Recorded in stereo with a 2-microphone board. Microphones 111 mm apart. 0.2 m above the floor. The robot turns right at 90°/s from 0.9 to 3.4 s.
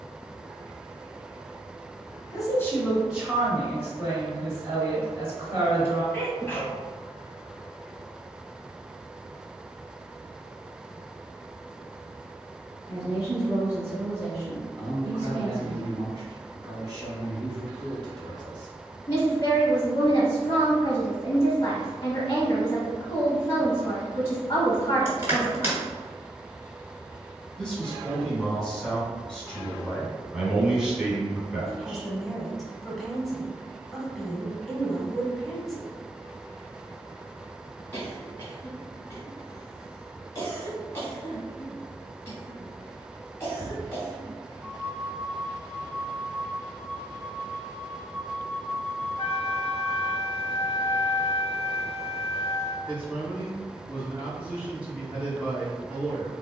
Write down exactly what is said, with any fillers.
"Doesn't she look charming?" exclaimed Miss Elliot, as Clara dropped As nations rose in civilization, I'm these quite fancies... happy you marched. I was showing you futility towards us. Missus Berry was a woman of strong prejudice and dislikes, and her anger was of the cold, sullen sort, which is always hardest to pacify. This was twenty miles south of Stuart Way. I'm only stating the facts. Because the merit for Pansy of being in love with Pansy. Its remedy was an opposition to be headed by a lawyer.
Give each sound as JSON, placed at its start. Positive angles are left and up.
{"t": 2.3, "sound": "a woman speaking", "azimuth_deg": 120, "distance_m": 1.7}
{"t": 6.1, "sound": "a sneeze", "side_deg": 20, "distance_m": 1.0}
{"t": 12.9, "sound": "a woman speaking", "side_deg": -15, "distance_m": 1.4}
{"t": 14.8, "sound": "a man speaking", "side_deg": -35, "distance_m": 1.4}
{"t": 19.1, "sound": "a woman speaking", "side_deg": 25, "distance_m": 1.0}
{"t": 25.1, "sound": "crushing", "side_deg": -20, "distance_m": 1.6}
{"t": 27.6, "sound": "a man speaking", "side_deg": 5, "distance_m": 1.4}
{"t": 30.3, "sound": "a man speaking", "side_deg": -5, "distance_m": 1.4}
{"t": 31.7, "sound": "a woman speaking", "side_deg": 0, "distance_m": 1.1}
{"t": 37.9, "sound": "a cough", "side_deg": 25, "distance_m": 1.4}
{"t": 44.6, "sound": "a flute", "side_deg": -30, "distance_m": 1.6}
{"t": 49.2, "sound": "a flute", "side_deg": 55, "distance_m": 0.5}
{"t": 52.9, "sound": "a man speaking", "side_deg": -10, "distance_m": 1.4}